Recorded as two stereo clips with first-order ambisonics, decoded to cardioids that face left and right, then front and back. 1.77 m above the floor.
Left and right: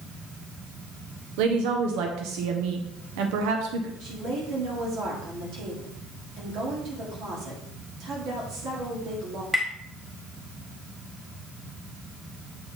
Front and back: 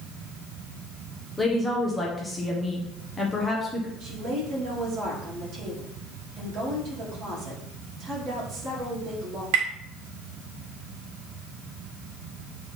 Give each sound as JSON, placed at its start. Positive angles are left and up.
{"t": 1.4, "sound": "a woman speaking", "azimuth_deg": -80, "distance_m": 1.1}
{"t": 4.0, "sound": "a woman speaking", "azimuth_deg": -130, "distance_m": 2.5}
{"t": 9.5, "sound": "tapping", "azimuth_deg": 180, "distance_m": 1.6}